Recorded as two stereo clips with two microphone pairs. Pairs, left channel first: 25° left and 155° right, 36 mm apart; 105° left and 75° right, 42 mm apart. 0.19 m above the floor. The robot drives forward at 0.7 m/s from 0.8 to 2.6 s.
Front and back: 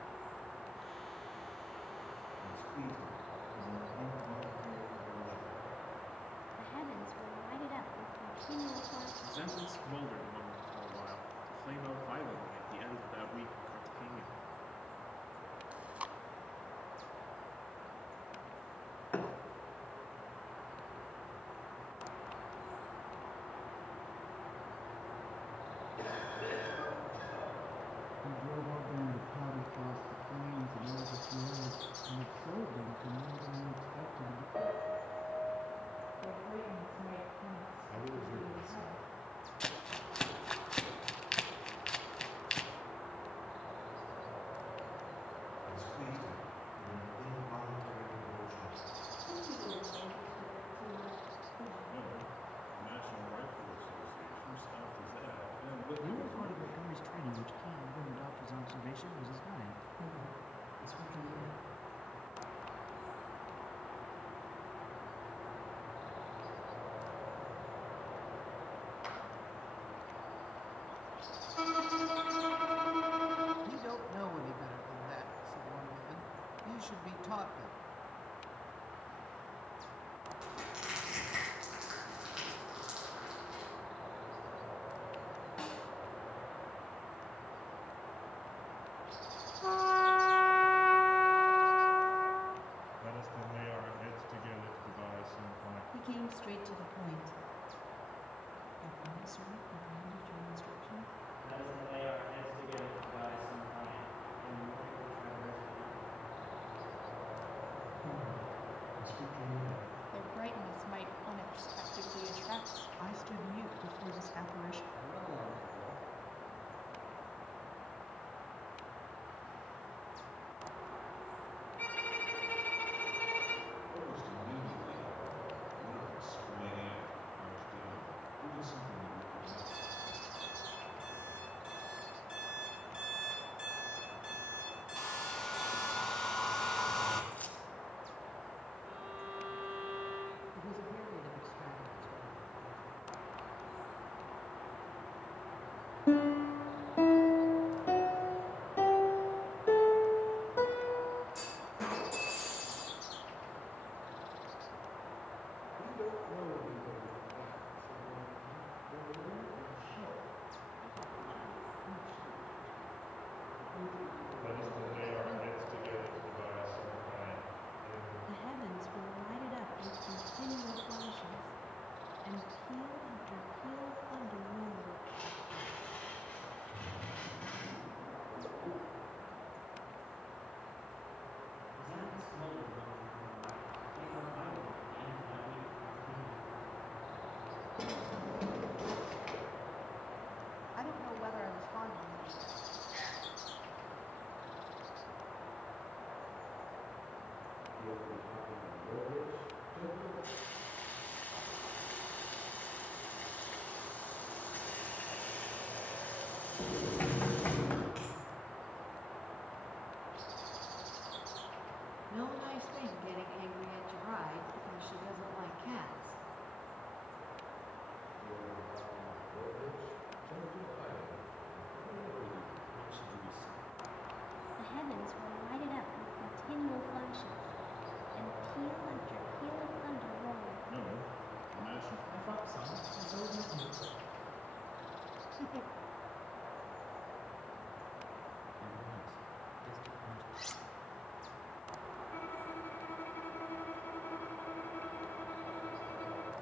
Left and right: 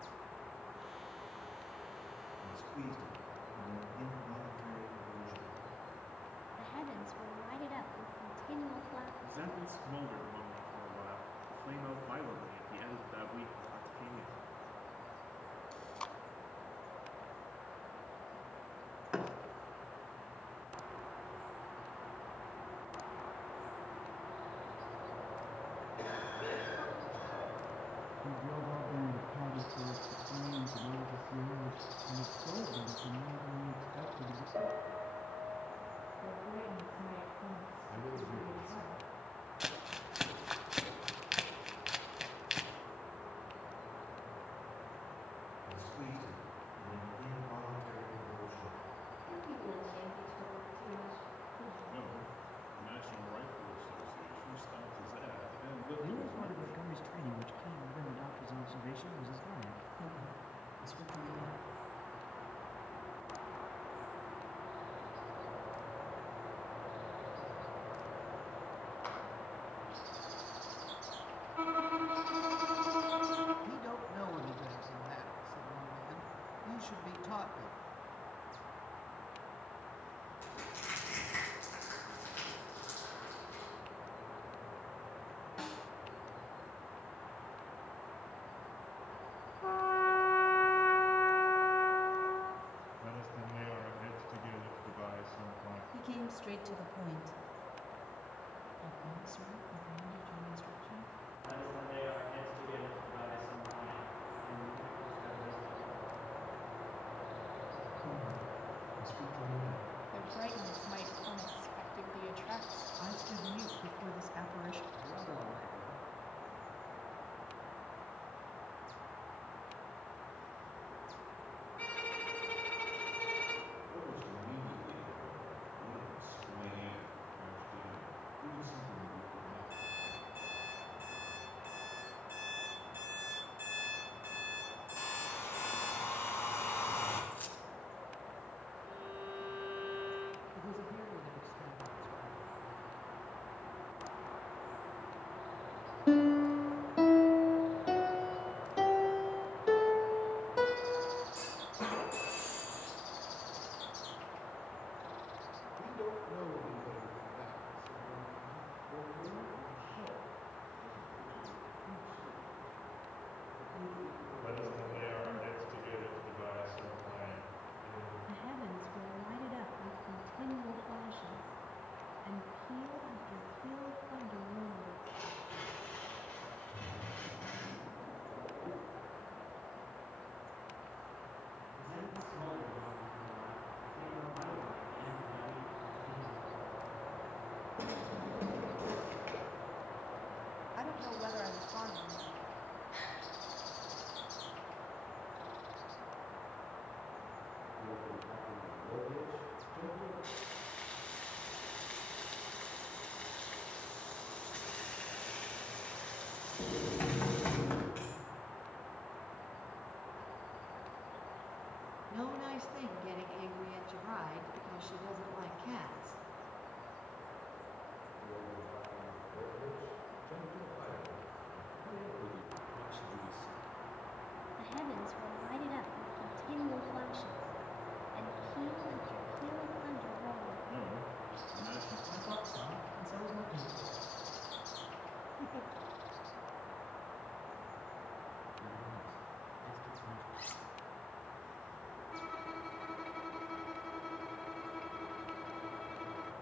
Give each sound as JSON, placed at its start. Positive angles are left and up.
{"t": 2.4, "sound": "a man speaking", "azimuth_deg": 60, "distance_m": 3.0}
{"t": 6.6, "sound": "a woman speaking", "azimuth_deg": 45, "distance_m": 1.3}
{"t": 9.2, "sound": "a man speaking", "azimuth_deg": -70, "distance_m": 2.0}
{"t": 15.7, "sound": "chewing", "azimuth_deg": 175, "distance_m": 0.6}
{"t": 19.1, "sound": "a thud", "azimuth_deg": -5, "distance_m": 1.6}
{"t": 26.0, "sound": "a cough", "azimuth_deg": 70, "distance_m": 5.5}
{"t": 28.2, "sound": "a woman speaking", "azimuth_deg": -120, "distance_m": 1.4}
{"t": 34.5, "sound": "a piano", "azimuth_deg": -100, "distance_m": 8.5}
{"t": 36.2, "sound": "a woman speaking", "azimuth_deg": 150, "distance_m": 4.0}
{"t": 37.9, "sound": "a man speaking", "azimuth_deg": 140, "distance_m": 3.5}
{"t": 39.6, "sound": "crumpling", "azimuth_deg": -20, "distance_m": 1.2}
{"t": 45.6, "sound": "a man speaking", "azimuth_deg": 95, "distance_m": 8.5}
{"t": 49.2, "sound": "a woman speaking", "azimuth_deg": 160, "distance_m": 7.5}
{"t": 51.9, "sound": "a man speaking", "azimuth_deg": 65, "distance_m": 3.0}
{"t": 56.0, "sound": "a man speaking", "azimuth_deg": 75, "distance_m": 1.1}
{"t": 60.0, "sound": "a woman speaking", "azimuth_deg": -165, "distance_m": 4.0}
{"t": 69.0, "sound": "a clap", "azimuth_deg": 135, "distance_m": 4.0}
{"t": 71.6, "sound": "a violin", "azimuth_deg": -90, "distance_m": 1.3}
{"t": 73.7, "sound": "a man speaking", "azimuth_deg": 160, "distance_m": 1.3}
{"t": 80.4, "sound": "crushing", "azimuth_deg": 135, "distance_m": 8.0}
{"t": 85.6, "sound": "a snare drum", "azimuth_deg": 45, "distance_m": 1.4}
{"t": 89.6, "sound": "a trumpet", "azimuth_deg": 115, "distance_m": 0.7}
{"t": 93.0, "sound": "a man speaking", "azimuth_deg": 145, "distance_m": 1.2}
{"t": 95.9, "sound": "a woman speaking", "azimuth_deg": 0, "distance_m": 1.1}
{"t": 98.8, "sound": "a woman speaking", "azimuth_deg": 95, "distance_m": 1.5}
{"t": 101.4, "sound": "a man speaking", "azimuth_deg": 160, "distance_m": 8.0}
{"t": 108.0, "sound": "a woman speaking", "azimuth_deg": 165, "distance_m": 4.0}
{"t": 110.1, "sound": "a woman speaking", "azimuth_deg": 60, "distance_m": 1.3}
{"t": 113.0, "sound": "a woman speaking", "azimuth_deg": -40, "distance_m": 1.4}
{"t": 114.9, "sound": "a man speaking", "azimuth_deg": -120, "distance_m": 4.0}
{"t": 121.8, "sound": "a violin", "azimuth_deg": 60, "distance_m": 1.9}
{"t": 123.9, "sound": "a man speaking", "azimuth_deg": -105, "distance_m": 5.5}
{"t": 129.7, "sound": "an alarm clock", "azimuth_deg": -100, "distance_m": 5.5}
{"t": 134.9, "sound": "a hair dryer", "azimuth_deg": 105, "distance_m": 2.5}
{"t": 137.3, "sound": "keys jangling", "azimuth_deg": 70, "distance_m": 1.5}
{"t": 138.8, "sound": "a violin", "azimuth_deg": -120, "distance_m": 9.5}
{"t": 140.6, "sound": "a man speaking", "azimuth_deg": 85, "distance_m": 3.5}
{"t": 146.1, "sound": "a piano", "azimuth_deg": 25, "distance_m": 1.4}
{"t": 151.3, "sound": "a clunk", "azimuth_deg": 120, "distance_m": 7.0}
{"t": 155.8, "sound": "a man speaking", "azimuth_deg": 60, "distance_m": 3.5}
{"t": 158.9, "sound": "a man speaking", "azimuth_deg": -115, "distance_m": 9.0}
{"t": 164.4, "sound": "a man speaking", "azimuth_deg": 150, "distance_m": 5.5}
{"t": 168.3, "sound": "a woman speaking", "azimuth_deg": -65, "distance_m": 1.8}
{"t": 175.1, "sound": "tearing paper", "azimuth_deg": 90, "distance_m": 5.0}
{"t": 176.7, "sound": "a splash", "azimuth_deg": -170, "distance_m": 3.0}
{"t": 181.8, "sound": "a man speaking", "azimuth_deg": -100, "distance_m": 6.0}
{"t": 187.8, "sound": "a drawer", "azimuth_deg": -95, "distance_m": 3.0}
{"t": 190.8, "sound": "a woman speaking", "azimuth_deg": -15, "distance_m": 1.2}
{"t": 192.9, "sound": "a gasp", "azimuth_deg": 105, "distance_m": 6.0}
{"t": 197.7, "sound": "a man speaking", "azimuth_deg": 180, "distance_m": 6.0}
{"t": 200.2, "sound": "frying", "azimuth_deg": 50, "distance_m": 4.0}
{"t": 206.6, "sound": "typing on a keyboard", "azimuth_deg": 75, "distance_m": 3.5}
{"t": 207.9, "sound": "a dropped coin", "azimuth_deg": 115, "distance_m": 8.0}
{"t": 212.1, "sound": "a woman speaking", "azimuth_deg": -130, "distance_m": 2.5}
{"t": 218.1, "sound": "a man speaking", "azimuth_deg": 90, "distance_m": 8.5}
{"t": 221.8, "sound": "a man speaking", "azimuth_deg": 160, "distance_m": 3.5}
{"t": 224.6, "sound": "a woman speaking", "azimuth_deg": 50, "distance_m": 1.2}
{"t": 230.7, "sound": "a man speaking", "azimuth_deg": -65, "distance_m": 1.9}
{"t": 232.1, "sound": "a man speaking", "azimuth_deg": -145, "distance_m": 7.0}
{"t": 235.4, "sound": "a giggle", "azimuth_deg": 125, "distance_m": 1.1}
{"t": 238.6, "sound": "a man speaking", "azimuth_deg": 130, "distance_m": 3.5}
{"t": 240.3, "sound": "cutlery clinking", "azimuth_deg": 100, "distance_m": 0.9}
{"t": 242.1, "sound": "a violin", "azimuth_deg": 25, "distance_m": 1.2}